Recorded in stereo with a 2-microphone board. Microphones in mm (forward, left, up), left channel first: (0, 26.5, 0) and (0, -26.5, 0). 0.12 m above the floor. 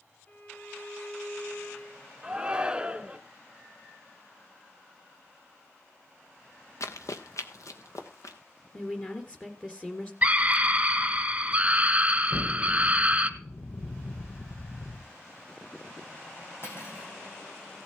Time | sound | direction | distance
0.3 | a violin | 30° left (ahead or behind) | 2 m
2.2 | a shout | 20° right (ahead or behind) | 1.1 m
6.8 | running footsteps | 75° left (ahead or behind) | 1.4 m
8.7 | a woman speaking | 25° left (ahead or behind) | 2 m
10.2 | a scream | 25° right (ahead or behind) | 1.7 m
12.3 | an explosion | 65° left (ahead or behind) | 1.7 m
16.6 | cutlery clinking | 50° left (ahead or behind) | 4 m